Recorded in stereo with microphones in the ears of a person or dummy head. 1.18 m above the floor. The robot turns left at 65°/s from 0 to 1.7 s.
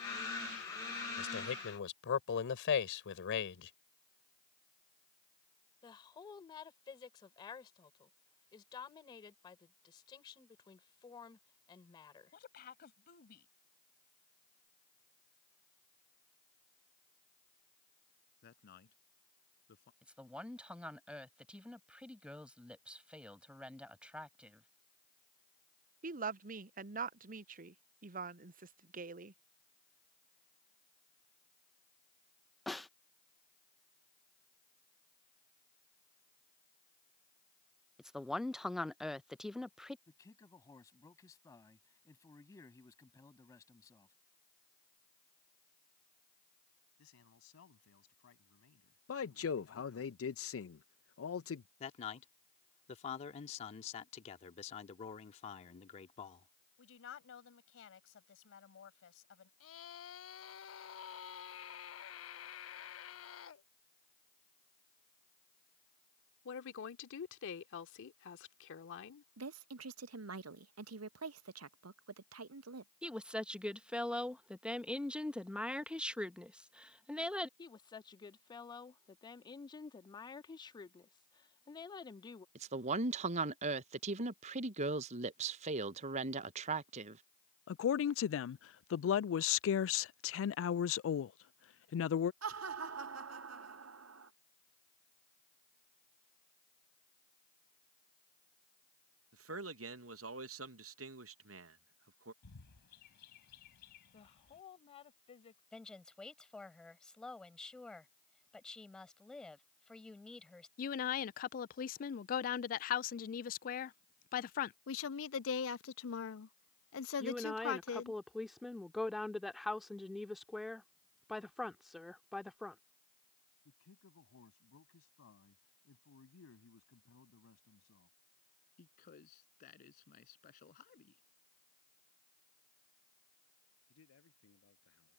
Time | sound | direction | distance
1.2 | a man speaking | 105° left | ?
5.8 | a woman speaking | 25° left (ahead or behind) | ?
12.3 | a woman speaking | 55° left (ahead or behind) | ?
18.4 | a man speaking | 60° left (ahead or behind) | ?
20.0 | a woman speaking | 5° right (ahead or behind) | ?
26.0 | a woman speaking | 40° right (ahead or behind) | ?
32.7 | a snare drum | centre (ahead or behind) | ?
38.0 | a woman speaking | centre (ahead or behind) | ?
40.1 | a man speaking | 20° left (ahead or behind) | ?
47.0 | a man speaking | 75° left (ahead or behind) | ?
49.1 | a man speaking | 70° left (ahead or behind) | ?
51.8 | a man speaking | 40° left (ahead or behind) | ?
56.8 | a woman speaking | 80° left | ?
59.6 | a scream | 85° left | ?
66.5 | a woman speaking | 75° left (ahead or behind) | ?
69.4 | a woman speaking | 85° right | ?
73.0 | a woman speaking | 5° right (ahead or behind) | ?
77.6 | a woman speaking | 25° left (ahead or behind) | ?
82.5 | a woman speaking | 40° right (ahead or behind) | ?
87.7 | a woman speaking | 65° left (ahead or behind) | ?
92.4 | laughter | 80° right | ?
99.3 | a man speaking | 75° right (ahead or behind) | ?
102.4 | a bird | 60° left (ahead or behind) | ?
104.1 | a woman speaking | 35° left (ahead or behind) | ?
105.7 | a woman speaking | 5° left (ahead or behind) | ?
110.8 | a woman speaking | 45° left (ahead or behind) | ?
114.9 | a woman speaking | 75° left (ahead or behind) | ?
117.2 | a woman speaking | centre (ahead or behind) | ?
123.7 | a man speaking | 80° left | ?
128.8 | a man speaking | 50° left (ahead or behind) | ?
133.9 | a man speaking | 85° left | ?